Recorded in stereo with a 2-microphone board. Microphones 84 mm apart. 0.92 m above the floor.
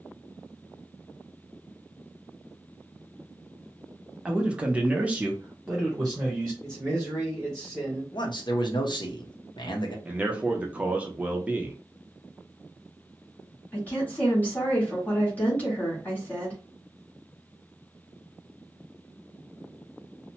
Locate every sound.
4.2 s a man speaking: 10° right (ahead or behind), 0.8 m; by 6.5 s 5° right (ahead or behind), 1.2 m
6.6 s a man speaking: centre (ahead or behind), 1.4 m
8.1 s a man speaking: 65° left (ahead or behind), 0.8 m
10.1 s a man speaking: 15° right (ahead or behind), 0.7 m
13.7 s a woman speaking: 20° left (ahead or behind), 1.5 m